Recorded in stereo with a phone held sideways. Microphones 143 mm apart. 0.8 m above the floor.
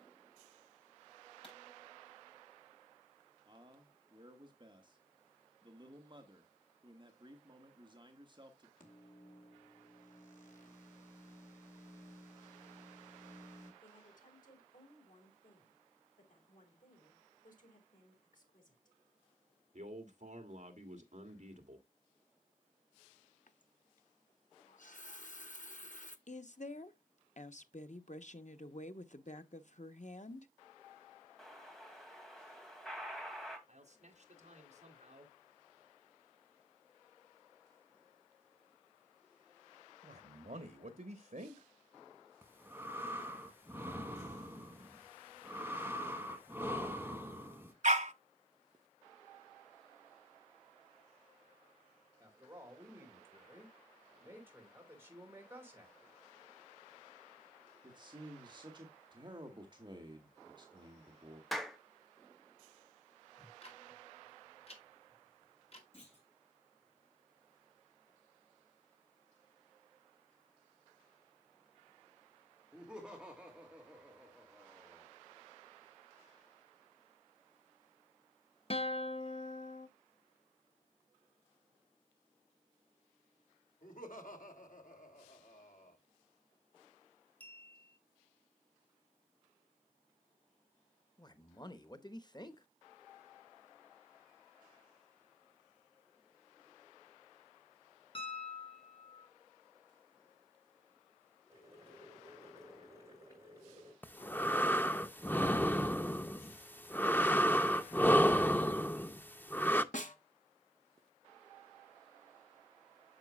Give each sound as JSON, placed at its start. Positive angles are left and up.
{"t": 1.4, "sound": "a pop", "side_deg": 40, "distance_m": 6.5}
{"t": 3.5, "sound": "a man speaking", "side_deg": -35, "distance_m": 1.3}
{"t": 8.8, "sound": "a microwave", "side_deg": 65, "distance_m": 2.5}
{"t": 13.8, "sound": "a woman speaking", "side_deg": 70, "distance_m": 3.5}
{"t": 19.7, "sound": "a man speaking", "side_deg": -60, "distance_m": 1.8}
{"t": 23.5, "sound": "a running tap", "side_deg": 65, "distance_m": 0.8}
{"t": 26.3, "sound": "a woman speaking", "side_deg": 60, "distance_m": 0.8}
{"t": 31.4, "sound": "an explosion", "side_deg": 0, "distance_m": 2.5}
{"t": 33.7, "sound": "a man speaking", "side_deg": -55, "distance_m": 2.5}
{"t": 40.0, "sound": "a man speaking", "side_deg": -75, "distance_m": 1.1}
{"t": 42.4, "sound": "breathing", "side_deg": -15, "distance_m": 1.3}
{"t": 47.8, "sound": "a dog barking", "side_deg": -60, "distance_m": 0.8}
{"t": 52.2, "sound": "a man speaking", "side_deg": -15, "distance_m": 3.0}
{"t": 57.8, "sound": "a man speaking", "side_deg": -35, "distance_m": 1.5}
{"t": 61.5, "sound": "a clap", "side_deg": 0, "distance_m": 1.2}
{"t": 63.4, "sound": "ticking", "side_deg": 45, "distance_m": 2.0}
{"t": 65.9, "sound": "a clunk", "side_deg": 40, "distance_m": 6.5}
{"t": 72.7, "sound": "laughter", "side_deg": -5, "distance_m": 1.8}
{"t": 78.7, "sound": "a guitar", "side_deg": 45, "distance_m": 0.6}
{"t": 83.8, "sound": "laughter", "side_deg": 70, "distance_m": 2.5}
{"t": 87.4, "sound": "a clink", "side_deg": 10, "distance_m": 1.7}
{"t": 91.2, "sound": "a man speaking", "side_deg": 30, "distance_m": 0.9}
{"t": 98.2, "sound": "a piano", "side_deg": 40, "distance_m": 2.0}
{"t": 101.5, "sound": "boiling", "side_deg": -20, "distance_m": 7.0}
{"t": 104.0, "sound": "breathing", "side_deg": 15, "distance_m": 0.6}
{"t": 109.9, "sound": "a snare drum", "side_deg": 65, "distance_m": 1.5}